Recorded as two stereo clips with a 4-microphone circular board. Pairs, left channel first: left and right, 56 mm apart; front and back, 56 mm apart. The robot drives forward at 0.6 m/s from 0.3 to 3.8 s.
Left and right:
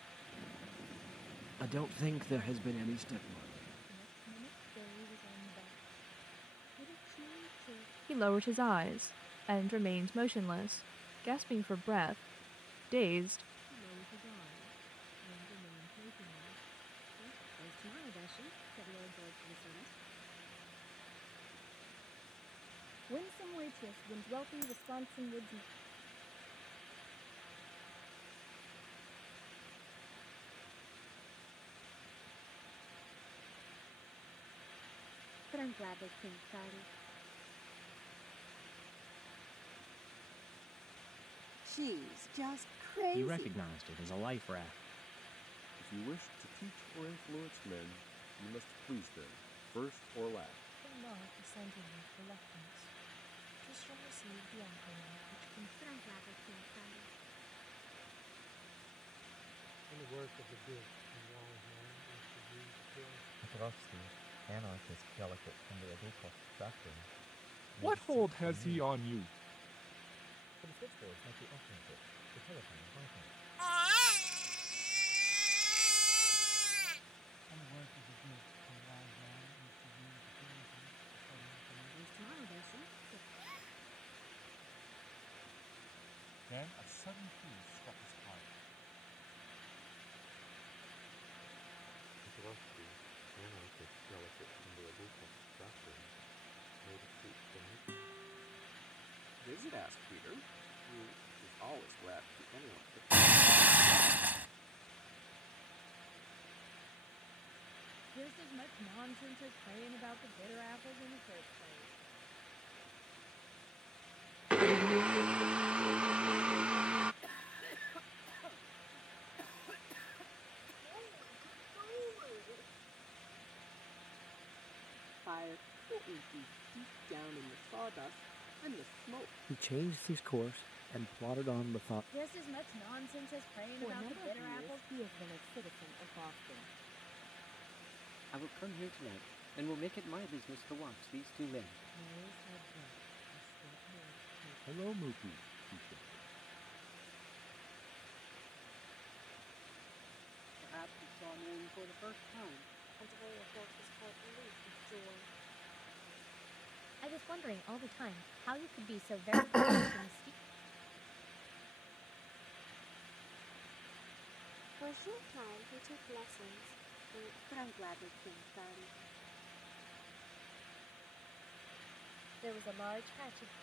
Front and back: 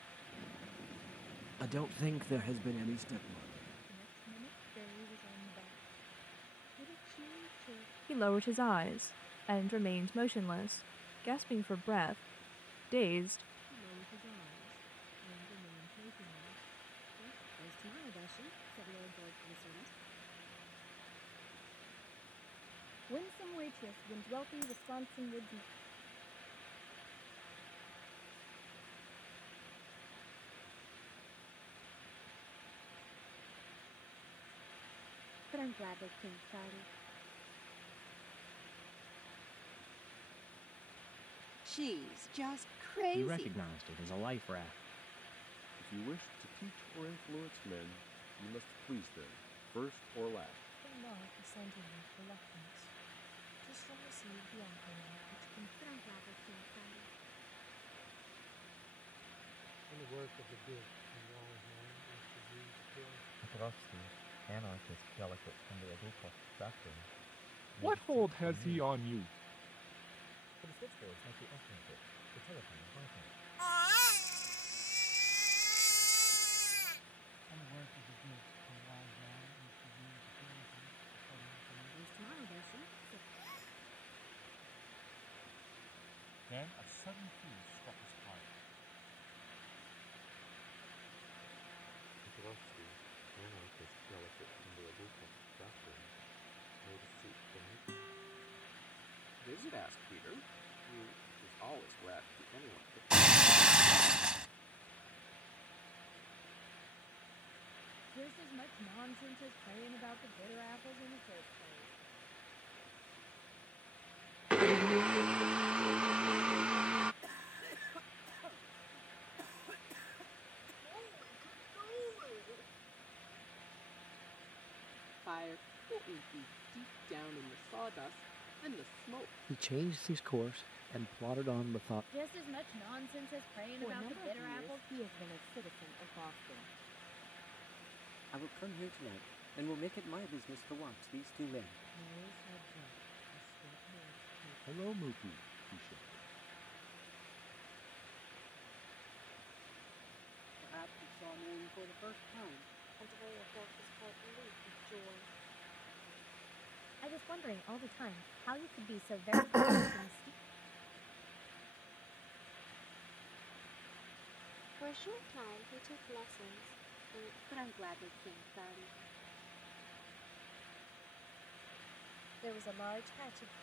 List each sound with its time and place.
1.6 s a man speaking: 105° right; by 3.7 s 170° right
3.9 s a woman speaking: 75° left
8.1 s a woman speaking: 35° right
13.7 s a woman speaking: 155° left
17.6 s a woman speaking: 165° right
23.1 s a woman speaking: 65° right
24.6 s a dropped coin: 75° left
35.5 s a woman speaking: 155° left
41.6 s a woman speaking: 100° right
43.1 s a man speaking: 20° left
45.8 s a man speaking: 55° left
50.8 s a woman speaking: 10° right
55.8 s a woman speaking: 5° left
59.9 s a man speaking: 160° right
63.4 s a man speaking: 60° right
67.8 s a man speaking: 170° left
70.6 s a man speaking: 45° right
73.6 s a baby crying: 15° right
77.5 s a man speaking: 60° left
81.9 s a woman speaking: 130° right
83.3 s a gasp: 20° right
86.5 s a man speaking: 50° left
92.2 s a man speaking: 30° left
97.9 s a guitar: 140° right
99.4 s a man speaking: 50° right
103.1 s breaking glass: 120° right
108.1 s a woman speaking: 15° right
114.5 s a blender: 135° right
117.2 s a cough: 150° left
120.8 s a woman speaking: 95° right
125.3 s a woman speaking: 100° right
129.5 s a man speaking: 120° left
132.1 s a woman speaking: 120° left
133.8 s a woman speaking: 115° right
138.3 s a man speaking: 25° left
141.9 s a woman speaking: 10° left
144.7 s a man speaking: 95° right
150.6 s a man speaking: 15° left
153.0 s a woman speaking: 110° left
157.0 s a woman speaking: 10° right
159.3 s throat clearing: 160° left
164.8 s a woman speaking: 70° right
167.5 s a woman speaking: 120° left
172.4 s a woman speaking: 25° right